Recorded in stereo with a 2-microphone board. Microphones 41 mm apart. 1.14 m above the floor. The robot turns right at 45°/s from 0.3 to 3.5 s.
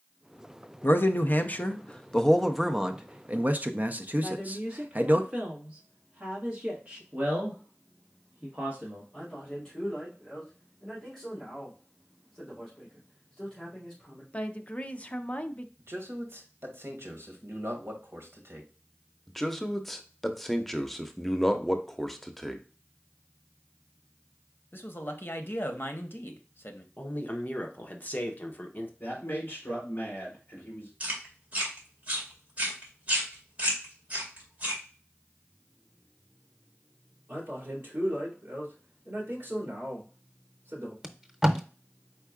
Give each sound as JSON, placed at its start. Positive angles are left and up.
{"t": 0.8, "sound": "a man speaking", "azimuth_deg": 100, "distance_m": 0.6}
{"t": 4.2, "sound": "a woman speaking", "side_deg": -25, "distance_m": 1.7}
{"t": 7.1, "sound": "a man speaking", "side_deg": -40, "distance_m": 1.4}
{"t": 9.1, "sound": "a man speaking", "side_deg": 15, "distance_m": 3.0}
{"t": 14.3, "sound": "a woman speaking", "side_deg": 30, "distance_m": 0.6}
{"t": 15.8, "sound": "a man speaking", "side_deg": -60, "distance_m": 1.5}
{"t": 19.3, "sound": "a man speaking", "side_deg": 5, "distance_m": 0.7}
{"t": 24.7, "sound": "a man speaking", "side_deg": 50, "distance_m": 0.8}
{"t": 27.0, "sound": "a man speaking", "side_deg": 40, "distance_m": 0.8}
{"t": 29.0, "sound": "a man speaking", "side_deg": 45, "distance_m": 3.0}
{"t": 31.0, "sound": "chewing", "side_deg": -30, "distance_m": 2.0}
{"t": 37.3, "sound": "a man speaking", "side_deg": -45, "distance_m": 2.5}
{"t": 41.0, "sound": "tape being pulled", "side_deg": -10, "distance_m": 0.6}